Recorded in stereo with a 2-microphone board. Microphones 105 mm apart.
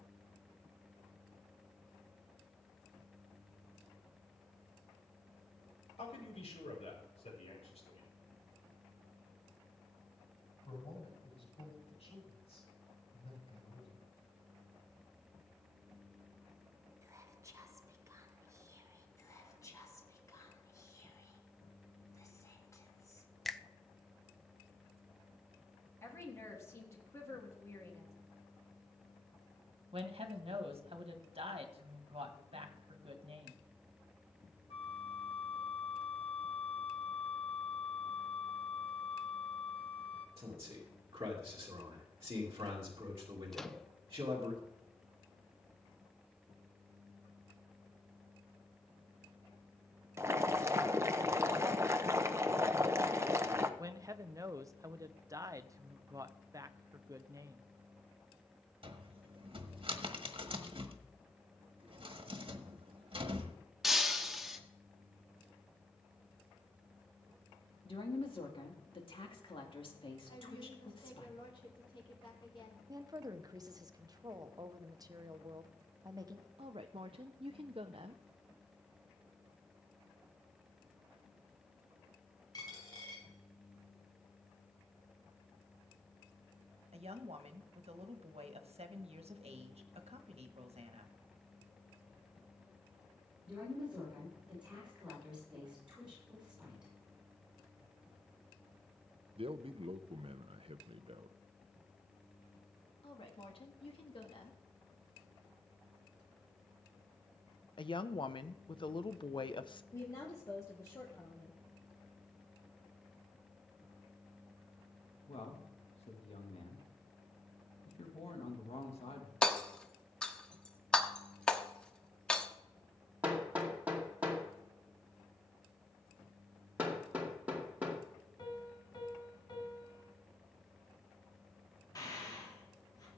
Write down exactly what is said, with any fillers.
How can you be sure of that? Said the anxious lady. For a moment it was both the children's and then my own. You have just begun hearing. You have just begun hearing the sentence. Every nerve seemed to quiver with weariness. When heaven knows I would have died to have brought back her good name. Excellency, cried the Cicerone, seeing Franz approach the window. Shall I bring... When heaven knows I would have died to have brought back her good name. During the mazurka, the tax collector's face I twitched really with spite. Your lordship to take it back again. Man further increases his control over the material world by making, all right, Martin, you can go now. A young woman with a little boy of seven years of age accompanied Rosanna. During the mazurka, the tax collector's face twitched with spite. There'll be local men, I have no doubt. All right, Martin, you can go now. A young woman with a little boy of... We have now disposed of the short parliament. Well, said the young man, if you're born on the wrong side...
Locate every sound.
6.0 s a man speaking: 85° left, 5.5 m
10.7 s a man speaking: 80° left, 7 m
17.0 s whispering: 30° right (ahead or behind), 0.5 m
19.2 s whispering: 30° left (ahead or behind), 2 m
23.4 s a finger snap: centre (ahead or behind), 0.5 m
26.0 s a woman speaking: 25° left (ahead or behind), 3 m
29.9 s a man speaking: 65° right (ahead or behind), 1.7 m
34.7 s a flute: 65° left (ahead or behind), 1.2 m
40.4 s a man speaking: 35° right (ahead or behind), 2.5 m
43.5 s a microwave: 5° left (ahead or behind), 0.5 m
50.2 s boiling: 25° right (ahead or behind), 0.8 m
53.8 s a man speaking: 30° right (ahead or behind), 0.7 m
58.8 s a cupboard door: 60° right (ahead or behind), 1.4 m
63.8 s breaking glass: 5° right (ahead or behind), 1.1 m
67.8 s a woman speaking: 55° left (ahead or behind), 2.5 m
70.3 s a woman speaking: 50° left (ahead or behind), 2.5 m
72.9 s a woman speaking: 35° right (ahead or behind), 1.0 m
76.6 s a woman speaking: 60° right (ahead or behind), 0.5 m
82.5 s a dropped coin: 40° left (ahead or behind), 4 m
86.9 s a woman speaking: 80° right, 1.4 m
93.4 s a woman speaking: 10° right (ahead or behind), 5.5 m
99.4 s a man speaking: 65° right (ahead or behind), 0.7 m
103.0 s a woman speaking: 60° left (ahead or behind), 1.9 m
107.8 s a woman speaking: 50° left (ahead or behind), 0.7 m
109.9 s a woman speaking: 30° left (ahead or behind), 1.5 m
115.3 s a man speaking: 85° left, 2 m
119.4 s hammering: 10° left (ahead or behind), 1.2 m
123.2 s hammering: 15° right (ahead or behind), 2.5 m
128.4 s a piano: 45° left (ahead or behind), 3.5 m
131.9 s breathing: 35° left (ahead or behind), 4 m